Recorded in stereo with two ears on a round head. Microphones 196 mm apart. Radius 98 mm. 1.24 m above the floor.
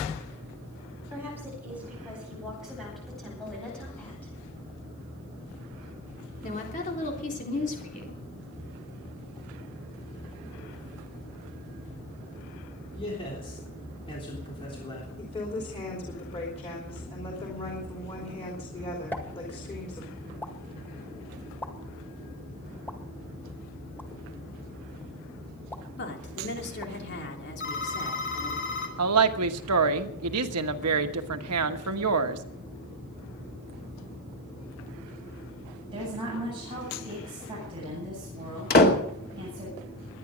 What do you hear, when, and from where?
1.1 s a woman speaking: 10° right (ahead or behind), 10 m; by 4.3 s 5° left (ahead or behind), 9.5 m
6.4 s a woman speaking: 35° left (ahead or behind), 3.5 m
12.9 s a man speaking: 25° left (ahead or behind), 3.5 m
15.2 s a woman speaking: 30° left (ahead or behind), 3 m
19.1 s a pop: 10° left (ahead or behind), 1.9 m
26.0 s a woman speaking: 50° left (ahead or behind), 2.5 m
27.6 s a phone ringing: 55° left (ahead or behind), 3 m
29.0 s a woman speaking: 80° right, 1.3 m
35.9 s a woman speaking: 25° right (ahead or behind), 8 m
38.7 s a door slam: 45° left (ahead or behind), 2.5 m